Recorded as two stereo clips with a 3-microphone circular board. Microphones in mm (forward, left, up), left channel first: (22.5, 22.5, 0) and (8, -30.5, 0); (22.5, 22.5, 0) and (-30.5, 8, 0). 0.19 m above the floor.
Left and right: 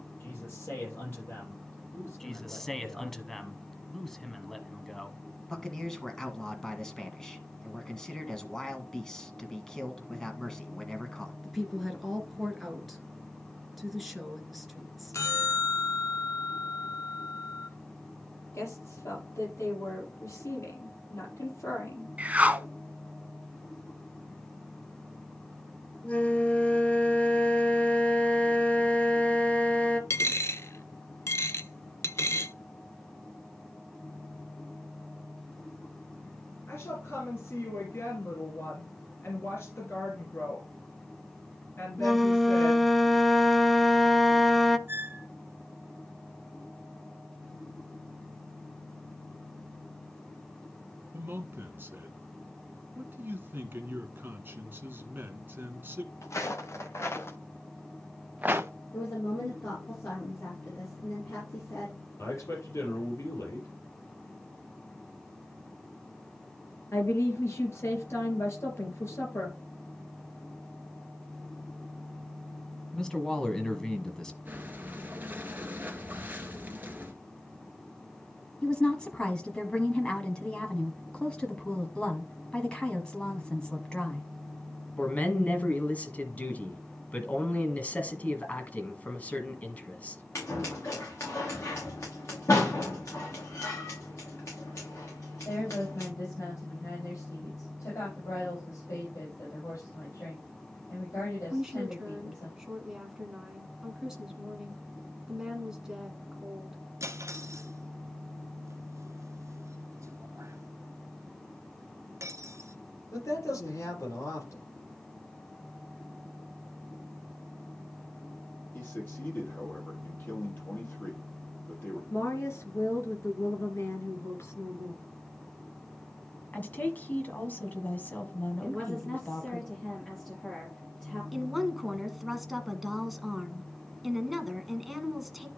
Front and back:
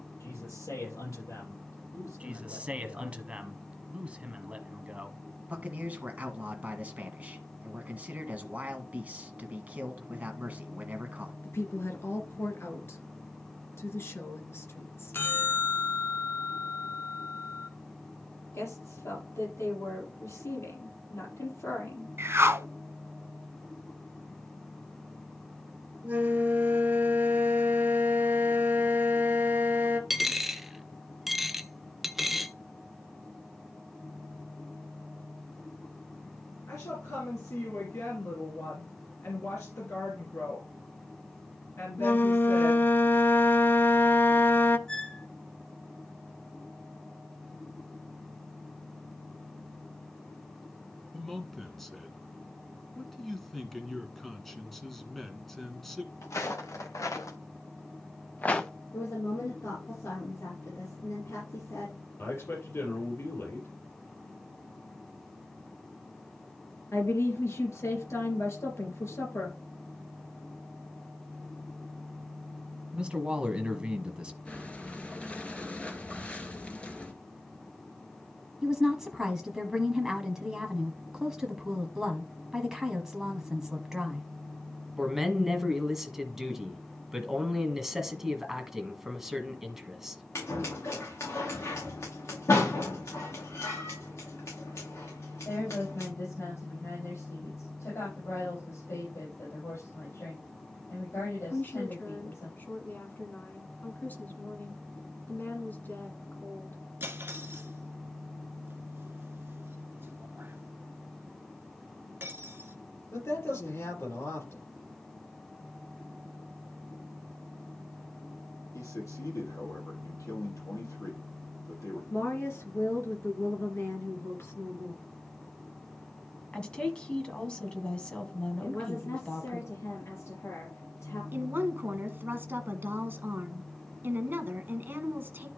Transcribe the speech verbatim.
Jesus saith unto them, Jesus saith unto them, loose him and let him go. Buccaneers were outlawed by the Spanish, and were considered as wild beasts to be killed without mercy whenever caught. The people had all poured out to the show in the streets. Guests felt that they were receiving, not conferring. I shall come and see you again, little one, and watch the garden grow. And then he said, the monk then said, what do you think in your conscience is meant and signified? There was a moment of thoughtful silence after this, and then Patsy said, I expect dinner will be late. I believe we should save time by stopping for supper. Mister Waller intervened at this point. He was not surprised at their bringing him out into the avenue, close to the pool of blood, by the coyotes long since slipped dry. For men never elicited duty, but only a necessity of acting from a certain interest. There both men dismounted behind their steeds, took off the bridles and spade bits that their horses might drink, and regarded us tender feet. Shortly after nine, on Christmas morning, the man was dead and cold. But that doesn't happen often. He succeeded, however, in killing twenty-three, but they were... Marius willed with the will of a man who hopes no more. And take heed also to thyself, mine own. It was as necessary to him as to her to have in one corner thrust up a doll's arm, in another an animal's tail.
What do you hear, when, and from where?
0.2 s a man speaking: 30° left, 7 m
2.2 s a man speaking: 155° left, 1.1 m
5.5 s a man speaking: 150° left, 1.6 m
11.4 s a woman speaking: 15° right, 2.5 m
15.1 s a bell: 55° left, 0.6 m
18.5 s a woman speaking: 40° left, 5.5 m
22.2 s a whoosh: 160° right, 0.6 m
26.0 s a flute: 140° left, 1.1 m
30.1 s a dropped coin: 110° left, 0.5 m
36.7 s a woman speaking: 30° left, 3.5 m
42.0 s a flute: 15° right, 0.5 m
44.9 s a squeak: 55° right, 2 m
51.1 s a man speaking: 65° right, 1.6 m
56.2 s footsteps: 45° left, 3.5 m; by 58.7 s 65° right, 1.1 m
58.9 s a woman speaking: 35° left, 5 m
62.2 s a man speaking: 50° left, 4.5 m
66.9 s a woman speaking: 40° left, 3.5 m
72.9 s a man speaking: 145° left, 1.5 m
74.5 s breathing: 50° right, 2 m
78.6 s a woman speaking: 125° left, 1.2 m
85.0 s a man speaking: 115° left, 1.6 m
90.3 s scissors: 40° left, 5.5 m
95.4 s a woman speaking: 50° left, 6.5 m
101.5 s a woman speaking: 30° right, 1.7 m
107.0 s cutlery clinking: 120° right, 1.3 m
113.1 s a man speaking: 50° left, 4.5 m
118.7 s a man speaking: 25° left, 5.5 m
122.1 s a woman speaking: 45° left, 3.5 m
126.5 s a woman speaking: 65° left, 1.7 m
128.6 s a woman speaking: 5° left, 3.5 m
131.3 s a woman speaking: 170° left, 1.4 m